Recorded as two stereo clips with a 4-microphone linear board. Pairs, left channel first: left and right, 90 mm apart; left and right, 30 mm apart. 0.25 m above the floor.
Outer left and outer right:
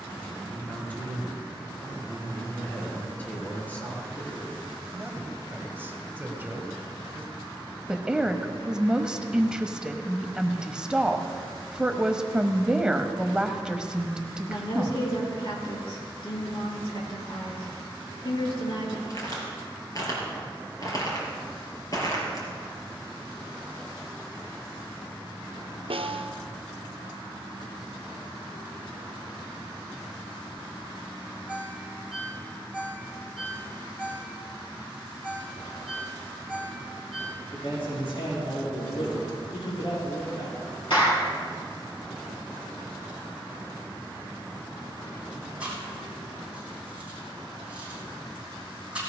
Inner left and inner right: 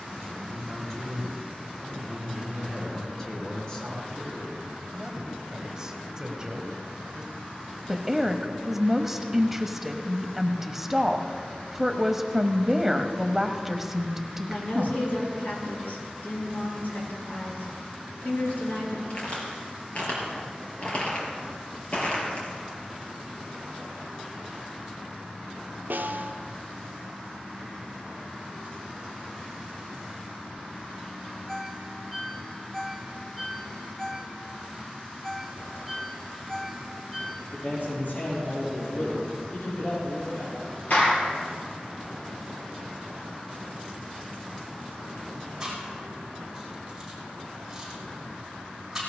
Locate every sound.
0.1 s a man speaking: 15° left (ahead or behind), 5 m
4.9 s a man speaking: 20° right (ahead or behind), 1.6 m
7.9 s a woman speaking: 10° right (ahead or behind), 1.0 m
14.5 s a woman speaking: 65° left (ahead or behind), 4 m
19.1 s a crack: 40° left (ahead or behind), 4 m
25.9 s a snare drum: 85° right, 0.9 m
31.5 s a ringtone: 10° left (ahead or behind), 2.5 m
37.5 s a man speaking: 65° left (ahead or behind), 7 m
40.9 s a clap: 65° left (ahead or behind), 4.5 m
45.6 s chewing: 15° right (ahead or behind), 6 m